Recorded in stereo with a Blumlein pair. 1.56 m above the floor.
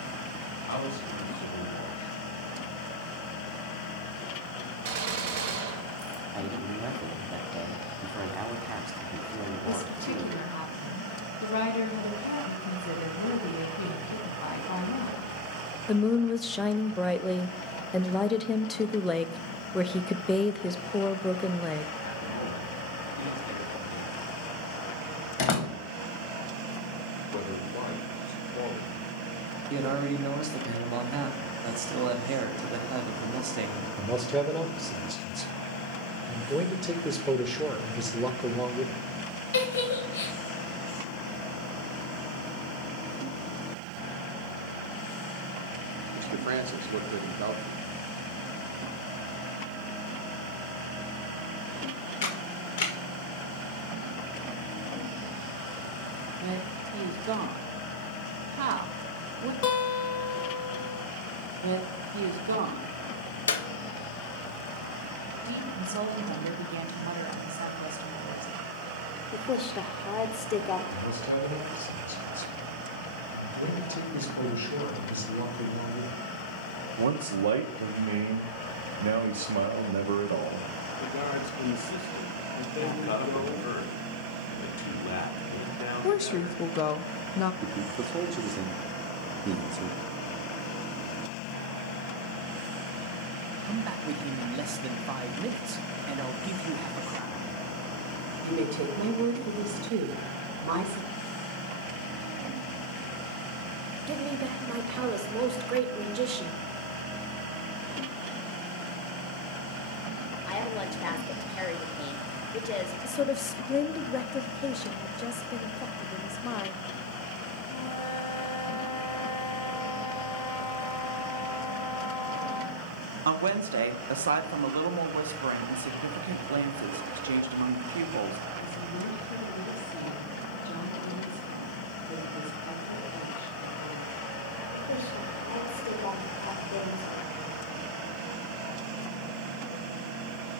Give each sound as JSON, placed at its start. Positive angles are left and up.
{"t": 0.7, "sound": "a man speaking", "azimuth_deg": 65, "distance_m": 1.7}
{"t": 4.8, "sound": "a gunshot", "azimuth_deg": -55, "distance_m": 0.9}
{"t": 6.3, "sound": "a man speaking", "azimuth_deg": -15, "distance_m": 1.2}
{"t": 9.7, "sound": "a woman speaking", "azimuth_deg": 60, "distance_m": 1.7}
{"t": 15.9, "sound": "a woman speaking", "azimuth_deg": 15, "distance_m": 0.6}
{"t": 22.0, "sound": "a man speaking", "azimuth_deg": 60, "distance_m": 1.6}
{"t": 25.4, "sound": "a door slam", "azimuth_deg": 45, "distance_m": 1.3}
{"t": 27.3, "sound": "a man speaking", "azimuth_deg": 55, "distance_m": 1.2}
{"t": 29.7, "sound": "a man speaking", "azimuth_deg": -45, "distance_m": 1.1}
{"t": 34.0, "sound": "a man speaking", "azimuth_deg": -5, "distance_m": 0.9}
{"t": 39.5, "sound": "a giggle", "azimuth_deg": 70, "distance_m": 1.7}
{"t": 46.1, "sound": "a man speaking", "azimuth_deg": -60, "distance_m": 0.7}
{"t": 52.2, "sound": "a camera shutter", "azimuth_deg": 60, "distance_m": 1.3}
{"t": 56.4, "sound": "a woman speaking", "azimuth_deg": -50, "distance_m": 0.7}
{"t": 59.6, "sound": "a guitar", "azimuth_deg": 50, "distance_m": 1.2}
{"t": 61.6, "sound": "a woman speaking", "azimuth_deg": -70, "distance_m": 0.7}
{"t": 63.5, "sound": "a clap", "azimuth_deg": 70, "distance_m": 0.6}
{"t": 65.5, "sound": "a woman speaking", "azimuth_deg": -70, "distance_m": 0.8}
{"t": 69.3, "sound": "a woman speaking", "azimuth_deg": 30, "distance_m": 0.9}
{"t": 70.9, "sound": "a man speaking", "azimuth_deg": 65, "distance_m": 2.0}
{"t": 77.0, "sound": "a man speaking", "azimuth_deg": -65, "distance_m": 0.6}
{"t": 81.0, "sound": "a man speaking", "azimuth_deg": 60, "distance_m": 0.6}
{"t": 82.8, "sound": "a man speaking", "azimuth_deg": 65, "distance_m": 1.2}
{"t": 86.0, "sound": "a woman speaking", "azimuth_deg": 40, "distance_m": 0.5}
{"t": 87.6, "sound": "a man speaking", "azimuth_deg": -30, "distance_m": 0.8}
{"t": 93.6, "sound": "a man speaking", "azimuth_deg": -40, "distance_m": 0.7}
{"t": 98.4, "sound": "a woman speaking", "azimuth_deg": -60, "distance_m": 1.0}
{"t": 104.1, "sound": "a woman speaking", "azimuth_deg": -35, "distance_m": 1.1}
{"t": 110.5, "sound": "a woman speaking", "azimuth_deg": 30, "distance_m": 1.0}
{"t": 113.0, "sound": "a woman speaking", "azimuth_deg": 30, "distance_m": 0.6}
{"t": 117.7, "sound": "a flute", "azimuth_deg": 60, "distance_m": 1.6}
{"t": 123.2, "sound": "a woman speaking", "azimuth_deg": -70, "distance_m": 0.6}
{"t": 128.6, "sound": "a woman speaking", "azimuth_deg": 70, "distance_m": 2.0}
{"t": 134.7, "sound": "a woman speaking", "azimuth_deg": 70, "distance_m": 1.5}